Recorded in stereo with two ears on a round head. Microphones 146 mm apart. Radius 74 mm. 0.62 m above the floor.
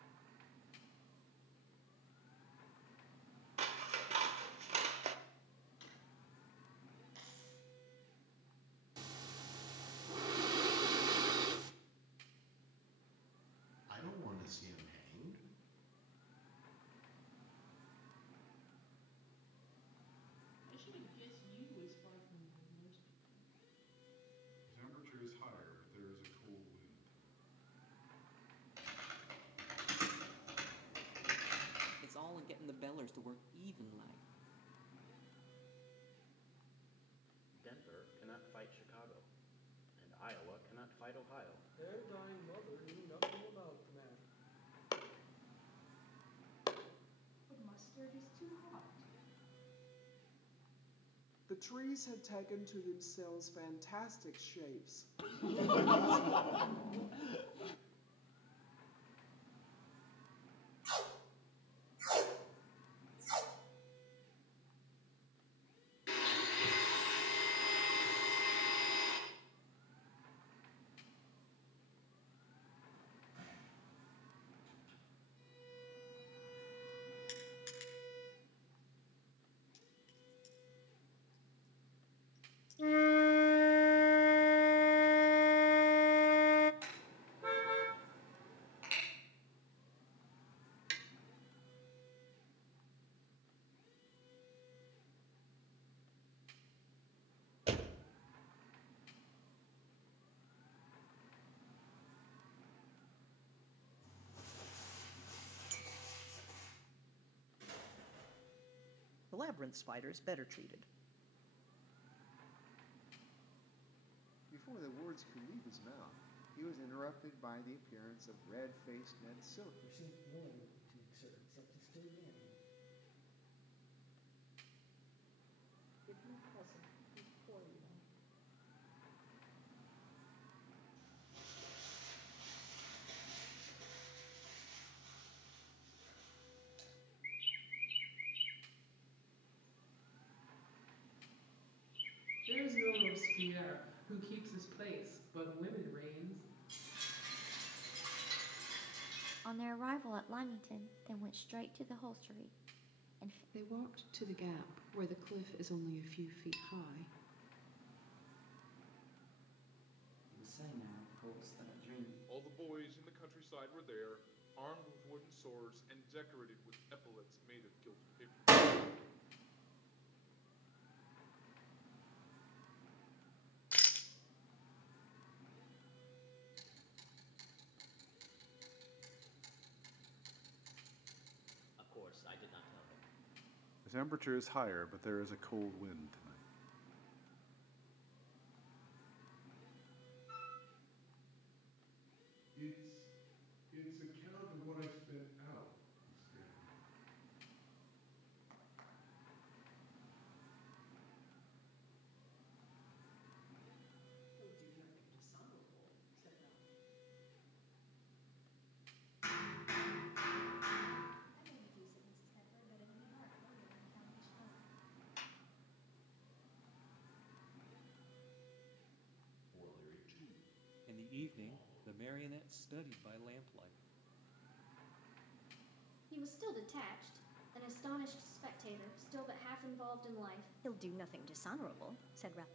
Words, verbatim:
I don't want to see him hanged. I should have guessed you was far from most people. The temperature is higher if there is a cold wind. It's all in getting the bellers to work even-like. Denver cannot fight Chicago, and Iowa cannot fight Ohio. Their dying mother knew nothing about the matter. But mustard is too hot. The trees had taken to themselves fantastic shapes. The labyrinth spider is better treated. Before the words could leave his mouth, he was interrupted by the appearance of red-faced Ned Silver. There seems no other way to make certain except to stir the animal. Give him a present. He's poor, you know. There's no Robespierre who keeps his place, but women reigns. On their arrival at Lymington, they went straight to the hostelry. And they walked to the gap, where the cliff is only a few feet high. You will say now, of course, that I dreamed. All the boys in the countryside were there, armed with wooden swords and decorated with epaulets made of gilt paper. Of course, I did not tell him. The temperature is higher, but there is a cold wind tonight. It's, it's an account of what I spent out, he stammered. Oh, do not make it dishonorable, said Malcolm. I know the use of Missus Hepburn better than any heart lawyer in the county of Chicago. Corollary two. In the evening, the marionette studied by lamplight. He was still detached, an astonished spectator, still but half involved in life. He'll do nothing dishonorable, said Raphael.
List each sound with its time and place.
3.6 s scissors: 40° right (ahead or behind), 1.2 m
5.8 s a drawer: 75° left (ahead or behind), 6 m
7.2 s a dropped coin: 50° right (ahead or behind), 8.5 m
9.0 s breathing: 25° right (ahead or behind), 0.7 m
13.9 s a man speaking: 60° right (ahead or behind), 5 m
20.7 s a woman speaking: 40° left (ahead or behind), 5.5 m
24.7 s a man speaking: 55° right (ahead or behind), 5 m
28.8 s typing on a keyboard: 20° right (ahead or behind), 3.5 m
32.0 s a man speaking: 40° right (ahead or behind), 1.2 m
37.5 s a man speaking: 10° left (ahead or behind), 1.9 m
41.7 s a woman speaking: 25° left (ahead or behind), 3 m
43.2 s chopping: 25° left (ahead or behind), 1.0 m
47.5 s a woman speaking: centre (ahead or behind), 5.5 m
51.5 s a woman speaking: 20° left (ahead or behind), 1.3 m
55.2 s laughter: 35° left (ahead or behind), 0.7 m
60.9 s tape being pulled: 30° right (ahead or behind), 1.7 m
66.1 s a blender: 75° left (ahead or behind), 4.5 m
72.9 s a cupboard door: 80° right, 7.5 m
75.4 s a violin: 10° left (ahead or behind), 8.5 m
77.3 s crushing: 75° left (ahead or behind), 3.5 m
82.8 s a flute: 50° left (ahead or behind), 0.6 m
86.8 s a car horn: 15° right (ahead or behind), 8 m
90.9 s tapping: 75° right (ahead or behind), 1.1 m
97.7 s a door slam: 40° right (ahead or behind), 1.1 m
104.0 s crumpling: 15° left (ahead or behind), 8 m
105.7 s a clink: 45° right (ahead or behind), 0.6 m
107.6 s an explosion: 65° right (ahead or behind), 9.5 m
109.3 s a man speaking: 20° right (ahead or behind), 0.6 m
114.5 s a man speaking: 20° left (ahead or behind), 1.1 m
119.8 s a man speaking: 45° left (ahead or behind), 3 m
126.1 s a woman speaking: 50° right (ahead or behind), 2.0 m
131.0 s crumpling: 90° right, 6.5 m
137.2 s a bird: 10° left (ahead or behind), 1.0 m
142.5 s a woman speaking: 60° right (ahead or behind), 8.5 m
146.7 s a chime: 25° right (ahead or behind), 6 m
149.4 s a woman speaking: 10° right (ahead or behind), 0.9 m
153.5 s a woman speaking: 65° right (ahead or behind), 1.2 m
156.5 s a bell: 5° right (ahead or behind), 0.7 m
160.3 s a man speaking: 50° right (ahead or behind), 4.5 m
162.3 s a man speaking: centre (ahead or behind), 1.6 m
168.5 s a door slam: 20° right (ahead or behind), 2.5 m
173.7 s a rattle: 10° left (ahead or behind), 0.6 m
176.5 s ticking: 75° right (ahead or behind), 5 m
181.8 s a man speaking: 25° left (ahead or behind), 1.9 m
183.8 s a man speaking: 20° right (ahead or behind), 0.6 m
190.3 s a flute: centre (ahead or behind), 9 m
192.6 s a man speaking: 75° right (ahead or behind), 7.5 m
198.5 s a crack: 80° right, 7 m
204.4 s a woman speaking: 45° left (ahead or behind), 7 m
209.2 s hammering: 15° left (ahead or behind), 6.5 m
211.4 s a woman speaking: 25° left (ahead or behind), 5.5 m
215.2 s a gunshot: 45° left (ahead or behind), 1.1 m
219.5 s a man speaking: 50° left (ahead or behind), 6.5 m
220.9 s a man speaking: 35° right (ahead or behind), 0.8 m
226.1 s a woman speaking: 25° right (ahead or behind), 1.9 m
230.6 s a woman speaking: centre (ahead or behind), 0.9 m